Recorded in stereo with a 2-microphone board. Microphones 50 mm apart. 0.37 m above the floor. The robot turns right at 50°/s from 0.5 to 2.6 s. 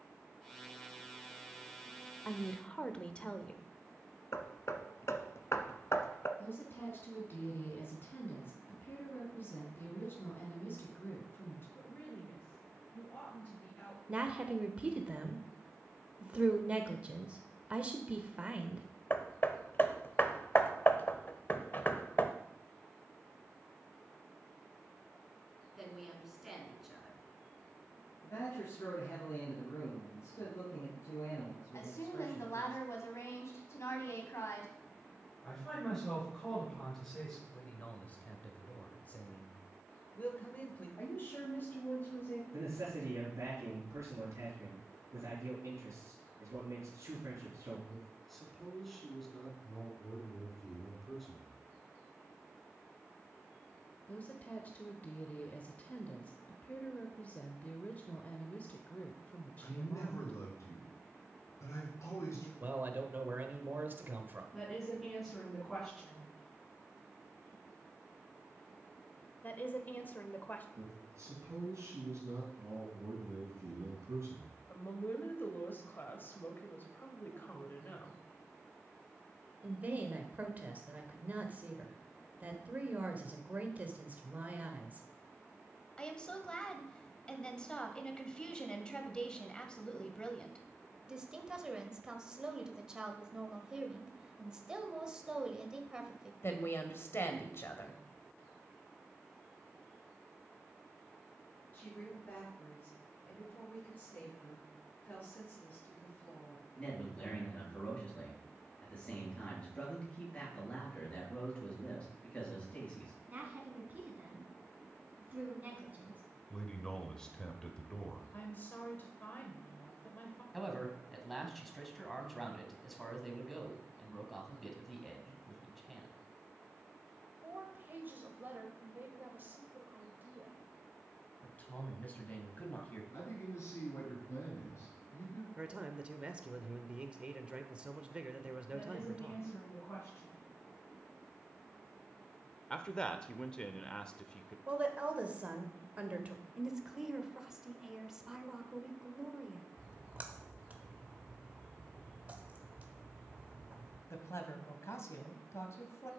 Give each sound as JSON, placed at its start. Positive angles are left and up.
{"t": 2.2, "sound": "a woman speaking", "side_deg": 20, "distance_m": 0.9}
{"t": 4.3, "sound": "hammering", "side_deg": 70, "distance_m": 0.9}
{"t": 6.4, "sound": "a woman speaking", "side_deg": 45, "distance_m": 3.5}
{"t": 11.8, "sound": "a woman speaking", "side_deg": 30, "distance_m": 6.0}
{"t": 14.1, "sound": "a woman speaking", "side_deg": -25, "distance_m": 0.8}
{"t": 19.1, "sound": "hammering", "side_deg": 40, "distance_m": 0.9}
{"t": 25.8, "sound": "a woman speaking", "side_deg": -5, "distance_m": 4.0}
{"t": 28.2, "sound": "a man speaking", "side_deg": 60, "distance_m": 3.5}
{"t": 31.7, "sound": "a woman speaking", "side_deg": 65, "distance_m": 2.5}
{"t": 35.4, "sound": "a man speaking", "side_deg": 5, "distance_m": 5.0}
{"t": 37.5, "sound": "a man speaking", "side_deg": 30, "distance_m": 1.9}
{"t": 41.0, "sound": "a woman speaking", "side_deg": 45, "distance_m": 2.0}
{"t": 42.5, "sound": "a man speaking", "side_deg": -75, "distance_m": 4.0}
{"t": 47.9, "sound": "a man speaking", "side_deg": 5, "distance_m": 3.5}
{"t": 54.1, "sound": "a woman speaking", "side_deg": 35, "distance_m": 1.0}
{"t": 59.6, "sound": "a man speaking", "side_deg": 75, "distance_m": 4.0}
{"t": 62.6, "sound": "a man speaking", "side_deg": -40, "distance_m": 1.3}
{"t": 64.5, "sound": "a woman speaking", "side_deg": 5, "distance_m": 4.5}
{"t": 69.4, "sound": "a woman speaking", "side_deg": 35, "distance_m": 1.2}
{"t": 70.8, "sound": "a man speaking", "side_deg": -70, "distance_m": 4.5}
{"t": 74.7, "sound": "a woman speaking", "side_deg": 45, "distance_m": 2.0}
{"t": 79.6, "sound": "a woman speaking", "side_deg": -35, "distance_m": 1.6}
{"t": 86.0, "sound": "a woman speaking", "side_deg": 20, "distance_m": 1.6}
{"t": 91.1, "sound": "a woman speaking", "side_deg": -15, "distance_m": 1.3}
{"t": 96.4, "sound": "a woman speaking", "side_deg": 50, "distance_m": 1.6}
{"t": 101.7, "sound": "a woman speaking", "side_deg": 35, "distance_m": 6.0}
{"t": 106.8, "sound": "a man speaking", "side_deg": 25, "distance_m": 6.5}
{"t": 113.3, "sound": "a woman speaking", "side_deg": -35, "distance_m": 3.0}
{"t": 116.5, "sound": "a man speaking", "side_deg": 15, "distance_m": 1.4}
{"t": 118.3, "sound": "a woman speaking", "side_deg": 40, "distance_m": 1.8}
{"t": 120.5, "sound": "a man speaking", "side_deg": 0, "distance_m": 2.5}
{"t": 127.4, "sound": "a woman speaking", "side_deg": -40, "distance_m": 1.8}
{"t": 131.4, "sound": "a man speaking", "side_deg": 35, "distance_m": 2.5}
{"t": 133.1, "sound": "a man speaking", "side_deg": 70, "distance_m": 7.0}
{"t": 135.6, "sound": "a man speaking", "side_deg": -25, "distance_m": 0.9}
{"t": 138.7, "sound": "a woman speaking", "side_deg": 65, "distance_m": 4.5}
{"t": 142.7, "sound": "a man speaking", "side_deg": 20, "distance_m": 0.8}
{"t": 144.7, "sound": "a woman speaking", "side_deg": -30, "distance_m": 1.5}
{"t": 146.6, "sound": "a woman speaking", "side_deg": -10, "distance_m": 1.2}
{"t": 149.8, "sound": "a splash", "side_deg": -30, "distance_m": 1.2}
{"t": 154.1, "sound": "a man speaking", "side_deg": 65, "distance_m": 1.8}